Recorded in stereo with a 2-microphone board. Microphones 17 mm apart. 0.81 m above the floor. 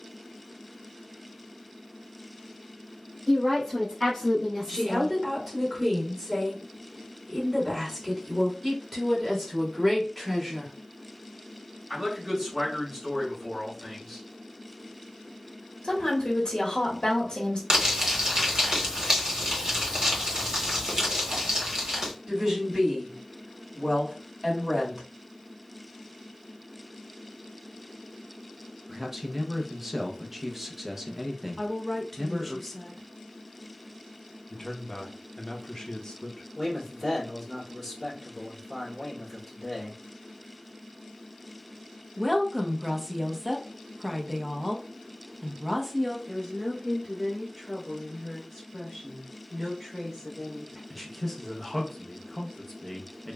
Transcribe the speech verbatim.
He writes when it's absolutely necessary. She held it out to the Queen, saying, "In the basket you will keep to it as to a great treasure." I like a good swaggering story before all things. Sometimes we would see a heart balancing himself. Division B, Wealth and Rent. Perhaps he never of himself achieved success in anything. I will write to you, she said. He turned back, and after she had slipped... Weymouth then was not the respectable and fine Weymouth of today. "Welcome, Graciosa," cried they all. And Graciosa... There was no hint of any trouble in her expression, no trace of any... And she kisses and hugs me and comforts me, and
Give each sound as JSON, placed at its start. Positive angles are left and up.
{"t": 3.3, "sound": "a woman speaking", "side_deg": 10, "distance_m": 2.5}
{"t": 4.7, "sound": "a woman speaking", "side_deg": 5, "distance_m": 2.5}
{"t": 8.6, "sound": "a woman speaking", "side_deg": 5, "distance_m": 2.0}
{"t": 11.9, "sound": "a man speaking", "side_deg": -10, "distance_m": 2.5}
{"t": 15.8, "sound": "a woman speaking", "side_deg": 30, "distance_m": 1.3}
{"t": 17.7, "sound": "crumpling", "side_deg": -35, "distance_m": 1.3}
{"t": 22.3, "sound": "a woman speaking", "side_deg": -30, "distance_m": 1.9}
{"t": 28.9, "sound": "a man speaking", "side_deg": -20, "distance_m": 0.6}
{"t": 31.6, "sound": "a woman speaking", "side_deg": 5, "distance_m": 0.7}
{"t": 34.5, "sound": "a man speaking", "side_deg": 35, "distance_m": 0.8}
{"t": 36.5, "sound": "a man speaking", "side_deg": -5, "distance_m": 2.5}
{"t": 42.2, "sound": "a woman speaking", "side_deg": -15, "distance_m": 0.7}
{"t": 46.3, "sound": "a woman speaking", "side_deg": -20, "distance_m": 1.6}
{"t": 50.9, "sound": "a man speaking", "side_deg": 0, "distance_m": 0.7}